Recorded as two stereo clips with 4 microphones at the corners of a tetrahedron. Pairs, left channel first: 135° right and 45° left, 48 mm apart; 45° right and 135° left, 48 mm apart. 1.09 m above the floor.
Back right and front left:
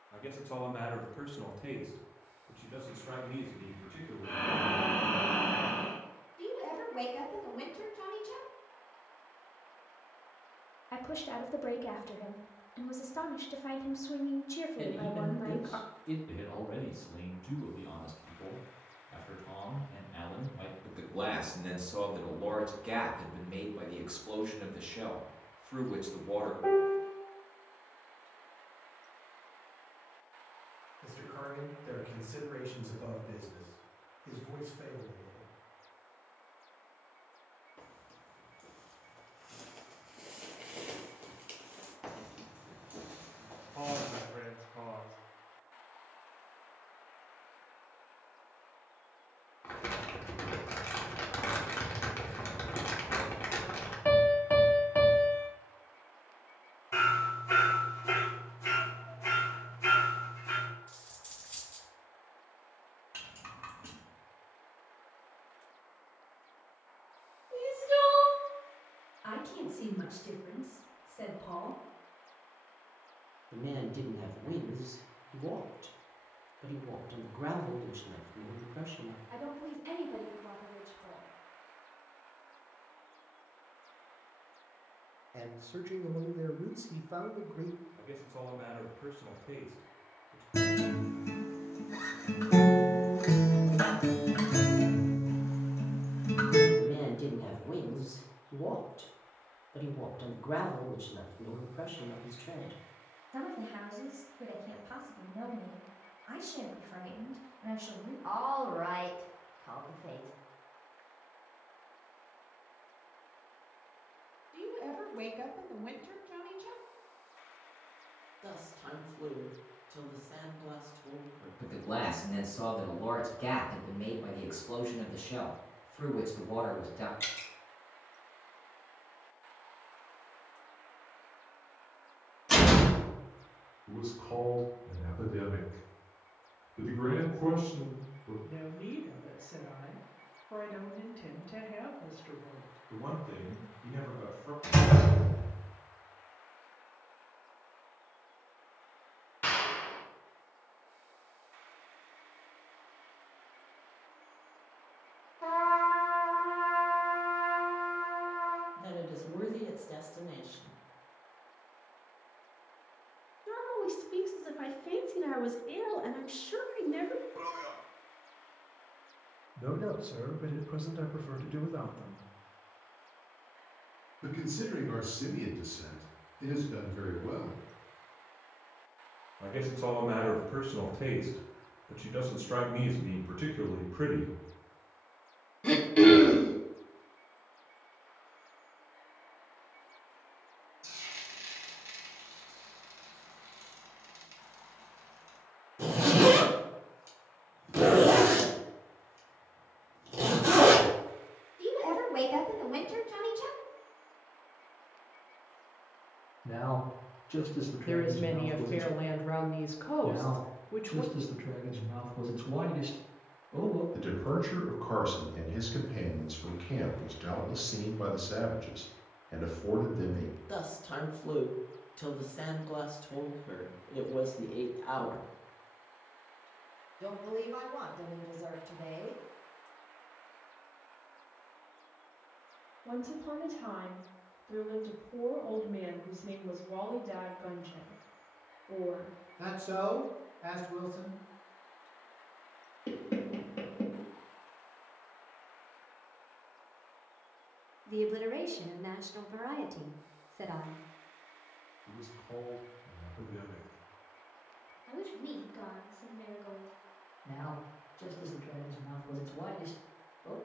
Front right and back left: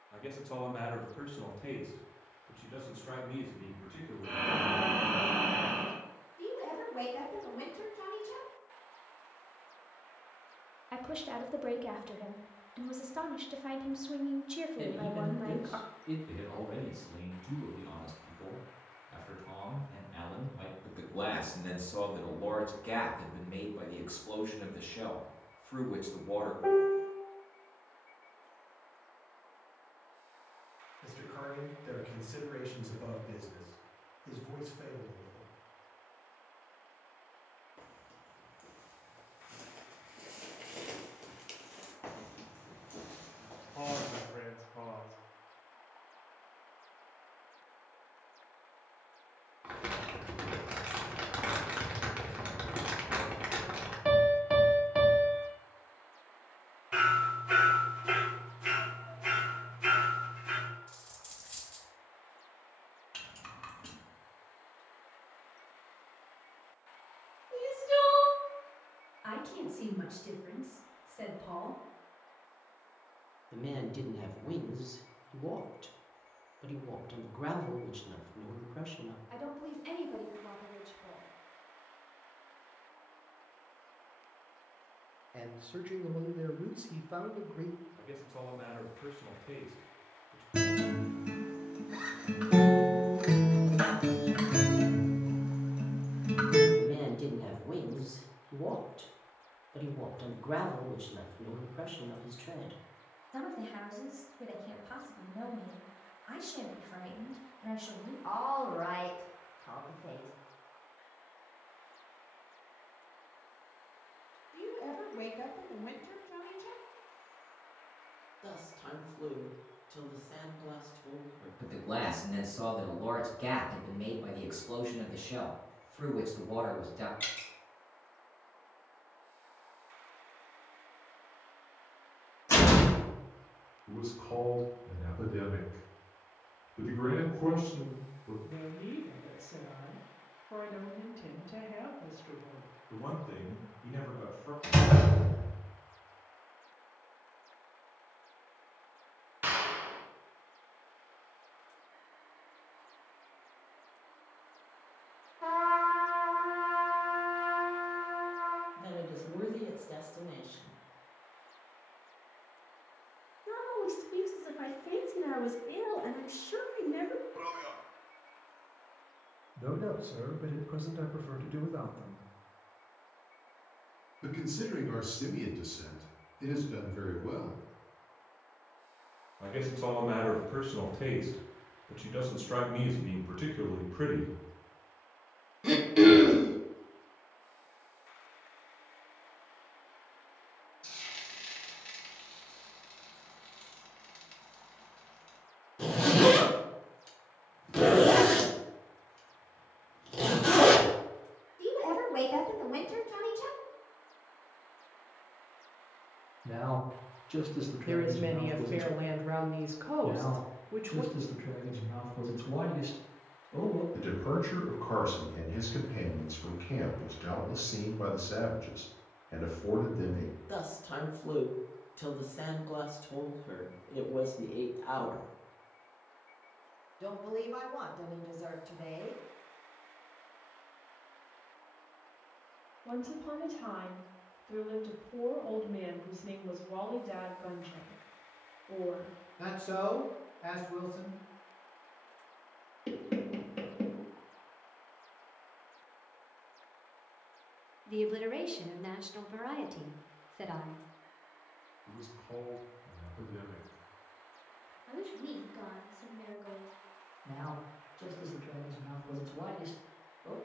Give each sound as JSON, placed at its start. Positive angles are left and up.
{"t": 0.1, "sound": "a man speaking", "azimuth_deg": -125, "distance_m": 0.9}
{"t": 4.2, "sound": "breathing", "azimuth_deg": -125, "distance_m": 1.5}
{"t": 6.4, "sound": "a woman speaking", "azimuth_deg": -70, "distance_m": 1.0}
{"t": 10.9, "sound": "a woman speaking", "azimuth_deg": -150, "distance_m": 0.6}
{"t": 14.8, "sound": "a man speaking", "azimuth_deg": -100, "distance_m": 0.7}
{"t": 16.3, "sound": "a man speaking", "azimuth_deg": -130, "distance_m": 1.8}
{"t": 20.8, "sound": "a man speaking", "azimuth_deg": -15, "distance_m": 1.0}
{"t": 26.6, "sound": "a piano", "azimuth_deg": -95, "distance_m": 0.7}
{"t": 31.0, "sound": "a man speaking", "azimuth_deg": 45, "distance_m": 1.3}
{"t": 37.8, "sound": "footsteps", "azimuth_deg": -175, "distance_m": 1.7}
{"t": 42.0, "sound": "footsteps", "azimuth_deg": -40, "distance_m": 1.6}
{"t": 43.8, "sound": "a man speaking", "azimuth_deg": -5, "distance_m": 0.9}
{"t": 49.6, "sound": "crumpling", "azimuth_deg": -160, "distance_m": 0.7}
{"t": 54.0, "sound": "a piano", "azimuth_deg": -165, "distance_m": 0.5}
{"t": 56.9, "sound": "hammering", "azimuth_deg": -150, "distance_m": 0.7}
{"t": 60.9, "sound": "a dropped coin", "azimuth_deg": -105, "distance_m": 1.1}
{"t": 63.1, "sound": "a rattle", "azimuth_deg": 30, "distance_m": 0.8}
{"t": 67.5, "sound": "crying", "azimuth_deg": 30, "distance_m": 2.0}
{"t": 69.2, "sound": "a woman speaking", "azimuth_deg": -125, "distance_m": 1.9}
{"t": 73.5, "sound": "a woman speaking", "azimuth_deg": 35, "distance_m": 0.8}
{"t": 79.3, "sound": "a woman speaking", "azimuth_deg": 45, "distance_m": 1.0}
{"t": 85.3, "sound": "a man speaking", "azimuth_deg": 70, "distance_m": 0.5}
{"t": 88.0, "sound": "a man speaking", "azimuth_deg": 55, "distance_m": 0.7}
{"t": 90.5, "sound": "a guitar", "azimuth_deg": -155, "distance_m": 0.5}
{"t": 96.8, "sound": "a woman speaking", "azimuth_deg": -120, "distance_m": 1.4}
{"t": 103.3, "sound": "a woman speaking", "azimuth_deg": 45, "distance_m": 1.3}
{"t": 108.2, "sound": "a woman speaking", "azimuth_deg": 5, "distance_m": 0.7}
{"t": 114.5, "sound": "a woman speaking", "azimuth_deg": -10, "distance_m": 0.7}
{"t": 118.4, "sound": "a woman speaking", "azimuth_deg": 20, "distance_m": 1.3}
{"t": 121.6, "sound": "a man speaking", "azimuth_deg": -140, "distance_m": 1.8}
{"t": 127.2, "sound": "dripping", "azimuth_deg": -105, "distance_m": 1.0}
{"t": 132.5, "sound": "a door slam", "azimuth_deg": -50, "distance_m": 1.1}
{"t": 133.9, "sound": "a man speaking", "azimuth_deg": 5, "distance_m": 2.0}
{"t": 138.4, "sound": "a woman speaking", "azimuth_deg": -75, "distance_m": 0.9}
{"t": 142.9, "sound": "a man speaking", "azimuth_deg": 10, "distance_m": 1.5}
{"t": 144.6, "sound": "a door slam", "azimuth_deg": -120, "distance_m": 1.8}
{"t": 149.4, "sound": "a clap", "azimuth_deg": 180, "distance_m": 0.7}
{"t": 155.4, "sound": "a trumpet", "azimuth_deg": -130, "distance_m": 1.7}
{"t": 158.8, "sound": "a woman speaking", "azimuth_deg": -100, "distance_m": 1.4}
{"t": 163.5, "sound": "a woman speaking", "azimuth_deg": -60, "distance_m": 0.6}
{"t": 167.3, "sound": "a man speaking", "azimuth_deg": 75, "distance_m": 0.6}
{"t": 169.6, "sound": "a man speaking", "azimuth_deg": 100, "distance_m": 0.6}
{"t": 174.2, "sound": "a man speaking", "azimuth_deg": 45, "distance_m": 2.0}
{"t": 179.4, "sound": "a man speaking", "azimuth_deg": 55, "distance_m": 0.8}
{"t": 185.6, "sound": "throat clearing", "azimuth_deg": -165, "distance_m": 0.7}
{"t": 190.8, "sound": "frying", "azimuth_deg": 25, "distance_m": 0.8}
{"t": 195.8, "sound": "a zipper", "azimuth_deg": 30, "distance_m": 1.0}
{"t": 201.6, "sound": "a woman speaking", "azimuth_deg": -5, "distance_m": 1.5}
{"t": 206.4, "sound": "a man speaking", "azimuth_deg": -150, "distance_m": 0.6}
{"t": 207.9, "sound": "a woman speaking", "azimuth_deg": 180, "distance_m": 0.6}
{"t": 210.0, "sound": "a man speaking", "azimuth_deg": -20, "distance_m": 1.4}
{"t": 213.9, "sound": "a man speaking", "azimuth_deg": -45, "distance_m": 1.2}
{"t": 220.5, "sound": "a woman speaking", "azimuth_deg": -75, "distance_m": 0.7}
{"t": 227.0, "sound": "a woman speaking", "azimuth_deg": 45, "distance_m": 1.2}
{"t": 232.8, "sound": "a woman speaking", "azimuth_deg": 30, "distance_m": 2.0}
{"t": 239.4, "sound": "a man speaking", "azimuth_deg": 15, "distance_m": 1.2}
{"t": 242.9, "sound": "knocking", "azimuth_deg": -125, "distance_m": 0.7}
{"t": 247.9, "sound": "a woman speaking", "azimuth_deg": 65, "distance_m": 0.5}
{"t": 251.9, "sound": "a man speaking", "azimuth_deg": -150, "distance_m": 1.5}
{"t": 254.9, "sound": "a woman speaking", "azimuth_deg": -155, "distance_m": 1.3}
{"t": 257.2, "sound": "a man speaking", "azimuth_deg": -145, "distance_m": 1.5}